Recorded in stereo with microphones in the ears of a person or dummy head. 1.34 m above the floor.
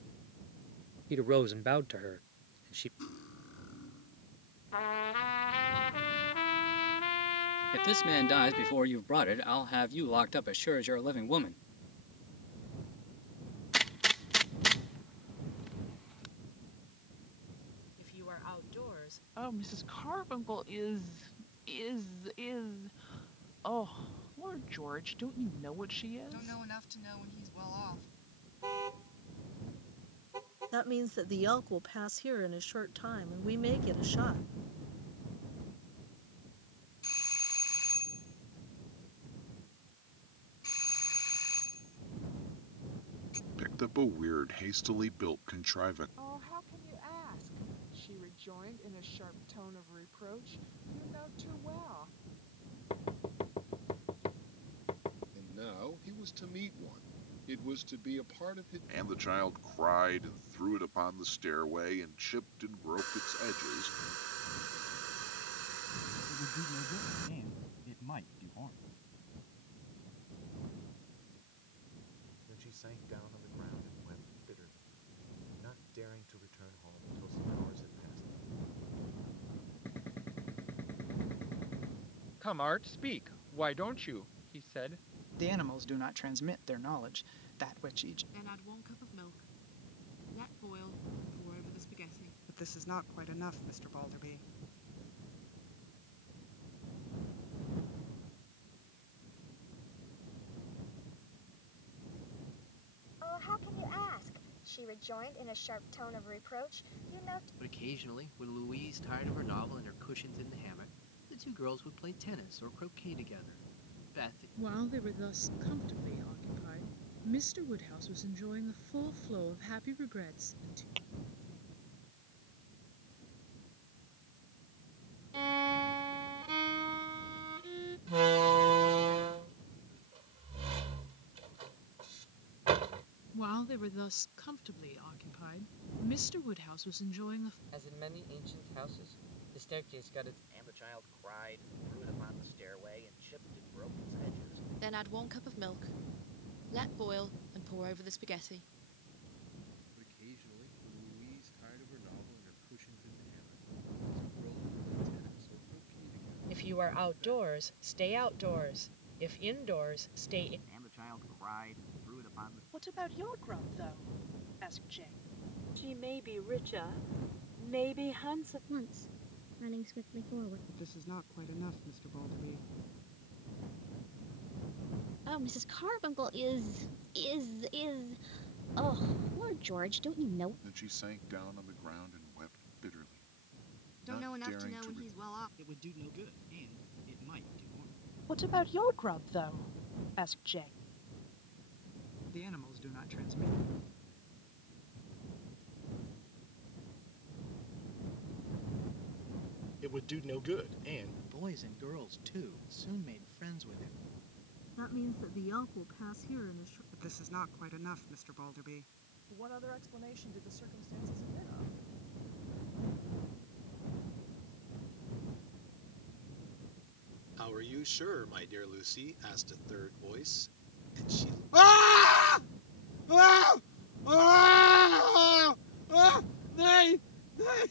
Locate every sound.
1.1 s a man speaking: 40° right (ahead or behind)
3.0 s cutlery clinking: 70° left (ahead or behind)
4.7 s a trumpet: 20° left (ahead or behind)
7.7 s a man speaking: 45° left (ahead or behind)
13.7 s a gunshot: centre (ahead or behind)
18.0 s a woman speaking: 75° left (ahead or behind)
19.4 s a woman speaking: 5° left (ahead or behind)
26.3 s a woman speaking: 75° left (ahead or behind)
28.6 s a car horn: 20° right (ahead or behind)
30.7 s a woman speaking: 65° right (ahead or behind)
37.0 s a doorbell: 20° left (ahead or behind)
43.5 s a man speaking: 70° right (ahead or behind)
46.2 s a woman speaking: 25° right (ahead or behind)
52.9 s knocking: 30° left (ahead or behind)
55.4 s a man speaking: 60° right (ahead or behind)
58.9 s a man speaking: 60° right (ahead or behind)
63.0 s a hair dryer: 60° right (ahead or behind)
66.3 s a man speaking: 40° left (ahead or behind)
72.5 s a man speaking: 65° right (ahead or behind)
79.8 s a gunshot: 10° left (ahead or behind)
82.4 s a woman speaking: 5° left (ahead or behind)
85.4 s a man speaking: 70° right (ahead or behind)
88.3 s a woman speaking: 55° left (ahead or behind)
92.5 s a woman speaking: 80° left
103.2 s a woman speaking: 20° left (ahead or behind)
107.6 s a man speaking: 80° left
114.6 s a woman speaking: 65° right (ahead or behind)
121.0 s tapping: 35° right (ahead or behind)
125.3 s a violin: 25° right (ahead or behind)
128.1 s a door slam: 30° right (ahead or behind)
133.3 s a woman speaking: 75° left (ahead or behind)
137.7 s a man speaking: 25° right (ahead or behind)
140.5 s a man speaking: 15° right (ahead or behind)
144.8 s a woman speaking: 60° right (ahead or behind)
150.0 s a man speaking: 75° right (ahead or behind)
156.5 s a woman speaking: 50° right (ahead or behind)
160.7 s a man speaking: 10° right (ahead or behind)
162.7 s a woman speaking: 5° right (ahead or behind)
165.8 s a woman speaking: 5° right (ahead or behind)
168.7 s a woman speaking: 45° right (ahead or behind)
170.7 s a woman speaking: 25° left (ahead or behind)
175.3 s a woman speaking: 35° right (ahead or behind)
180.6 s a man speaking: 60° right (ahead or behind)
184.1 s a woman speaking: centre (ahead or behind)
185.6 s a man speaking: 50° right (ahead or behind)
188.3 s a woman speaking: 25° left (ahead or behind)
192.3 s a man speaking: 5° left (ahead or behind)
199.8 s a man speaking: 5° right (ahead or behind)
201.2 s a man speaking: 45° right (ahead or behind)
204.8 s a woman speaking: 80° left
206.9 s a woman speaking: 55° right (ahead or behind)
209.3 s a woman speaking: 70° right (ahead or behind)
217.4 s a man speaking: 70° right (ahead or behind)
221.5 s a scream: 85° left